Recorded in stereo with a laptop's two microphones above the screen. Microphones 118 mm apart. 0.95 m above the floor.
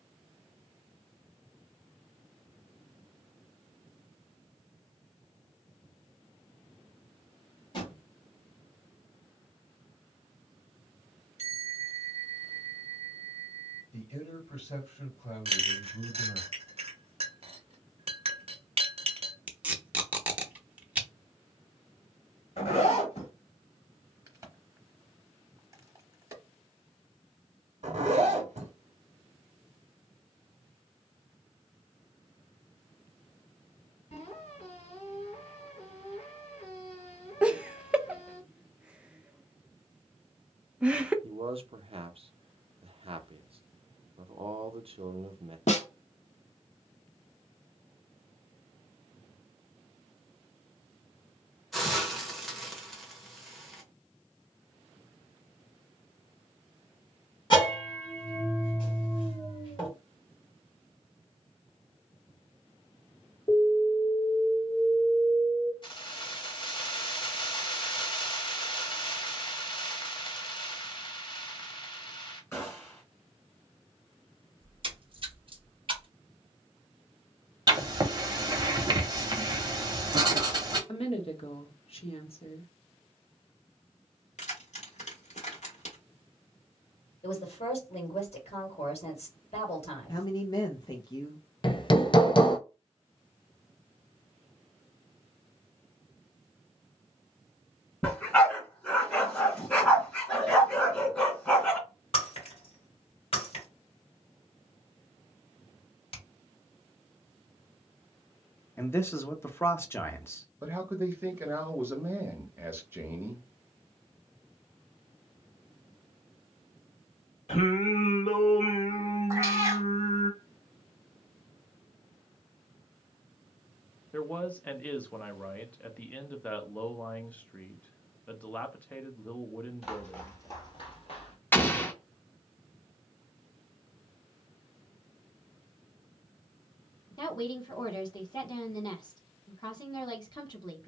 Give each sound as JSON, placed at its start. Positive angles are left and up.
{"t": 7.7, "sound": "a drawer", "side_deg": 45, "distance_m": 1.3}
{"t": 11.4, "sound": "a bell", "side_deg": 70, "distance_m": 1.8}
{"t": 13.9, "sound": "a man speaking", "side_deg": 70, "distance_m": 1.8}
{"t": 15.4, "sound": "a clink", "side_deg": -60, "distance_m": 0.6}
{"t": 19.5, "sound": "tape being pulled", "side_deg": -15, "distance_m": 0.7}
{"t": 22.6, "sound": "a zipper", "side_deg": 70, "distance_m": 1.4}
{"t": 24.3, "sound": "a crack", "side_deg": -25, "distance_m": 0.8}
{"t": 27.8, "sound": "a zipper", "side_deg": -75, "distance_m": 0.9}
{"t": 34.1, "sound": "a squeak", "side_deg": 70, "distance_m": 1.9}
{"t": 37.4, "sound": "laughter", "side_deg": -10, "distance_m": 0.6}
{"t": 41.2, "sound": "a man speaking", "side_deg": -55, "distance_m": 0.5}
{"t": 45.7, "sound": "a snare drum", "side_deg": 75, "distance_m": 0.9}
{"t": 51.7, "sound": "a hiss", "side_deg": 0, "distance_m": 0.8}
{"t": 57.5, "sound": "a bell", "side_deg": 40, "distance_m": 1.1}
{"t": 63.5, "sound": "an alarm", "side_deg": 55, "distance_m": 1.5}
{"t": 65.8, "sound": "keys jangling", "side_deg": 45, "distance_m": 1.0}
{"t": 72.5, "sound": "a gunshot", "side_deg": 25, "distance_m": 1.5}
{"t": 74.6, "sound": "a splash", "side_deg": -45, "distance_m": 0.5}
{"t": 77.7, "sound": "writing", "side_deg": -35, "distance_m": 0.8}
{"t": 80.9, "sound": "a woman speaking", "side_deg": 55, "distance_m": 0.9}
{"t": 84.4, "sound": "keys jangling", "side_deg": 80, "distance_m": 1.3}
{"t": 87.2, "sound": "a woman speaking", "side_deg": 65, "distance_m": 1.7}
{"t": 90.1, "sound": "a woman speaking", "side_deg": 35, "distance_m": 0.6}
{"t": 91.6, "sound": "hammering", "side_deg": 45, "distance_m": 0.6}
{"t": 98.0, "sound": "a dog barking", "side_deg": 15, "distance_m": 1.1}
{"t": 102.1, "sound": "breaking glass", "side_deg": 55, "distance_m": 1.6}
{"t": 106.1, "sound": "a finger snap", "side_deg": 50, "distance_m": 1.5}
{"t": 108.8, "sound": "a man speaking", "side_deg": 20, "distance_m": 0.8}
{"t": 110.6, "sound": "a man speaking", "side_deg": -20, "distance_m": 0.9}
{"t": 117.5, "sound": "singing", "side_deg": 75, "distance_m": 1.3}
{"t": 119.3, "sound": "a cat meowing", "side_deg": -25, "distance_m": 0.6}
{"t": 124.1, "sound": "a man speaking", "side_deg": 15, "distance_m": 0.6}
{"t": 129.8, "sound": "footsteps", "side_deg": -5, "distance_m": 1.3}
{"t": 131.5, "sound": "an explosion", "side_deg": 15, "distance_m": 0.5}
{"t": 137.1, "sound": "a woman speaking", "side_deg": 35, "distance_m": 0.8}